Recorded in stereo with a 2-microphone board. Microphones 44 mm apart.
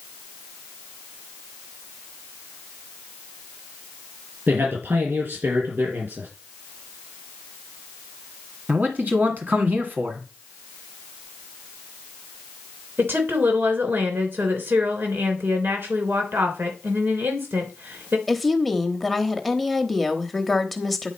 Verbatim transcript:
They had the pioneer spirit of their ancestors. And what did you want to come here for? It tipped a little as it landed so that Cyril and Anthea naturally walked off it, and in an instant... It... If you mean that I had any idea with regard to Mister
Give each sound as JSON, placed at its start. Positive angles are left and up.
{"t": 4.5, "sound": "a man speaking", "side_deg": -50, "distance_m": 4.5}
{"t": 8.7, "sound": "a man speaking", "side_deg": -45, "distance_m": 2.5}
{"t": 13.0, "sound": "a woman speaking", "side_deg": -60, "distance_m": 3.0}
{"t": 18.3, "sound": "a woman speaking", "side_deg": 0, "distance_m": 0.9}